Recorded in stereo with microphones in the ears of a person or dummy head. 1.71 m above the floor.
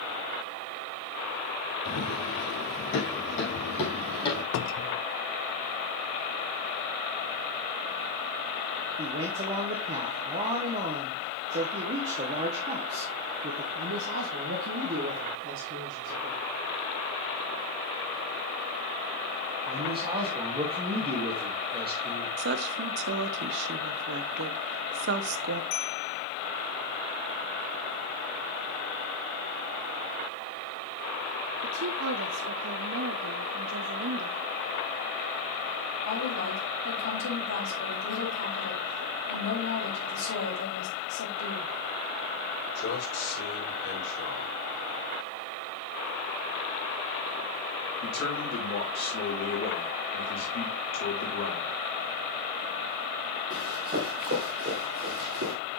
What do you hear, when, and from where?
1.9 s running footsteps: 55° left (ahead or behind), 5 m; by 4.4 s 20° left (ahead or behind), 4 m
4.5 s a cupboard door: 70° left (ahead or behind), 0.5 m
9.0 s a man speaking: 25° right (ahead or behind), 0.9 m
13.8 s a man speaking: 45° right (ahead or behind), 1.2 m
19.7 s a man speaking: 20° right (ahead or behind), 1.6 m
22.4 s a woman speaking: 70° right (ahead or behind), 0.7 m
25.7 s a bell: 35° left (ahead or behind), 1.1 m
31.6 s a woman speaking: 70° right (ahead or behind), 0.6 m
36.0 s a woman speaking: 90° left, 3.5 m
42.8 s a man speaking: 60° left (ahead or behind), 4.5 m
48.0 s a man speaking: 60° left (ahead or behind), 3.5 m
53.5 s running footsteps: 50° right (ahead or behind), 3 m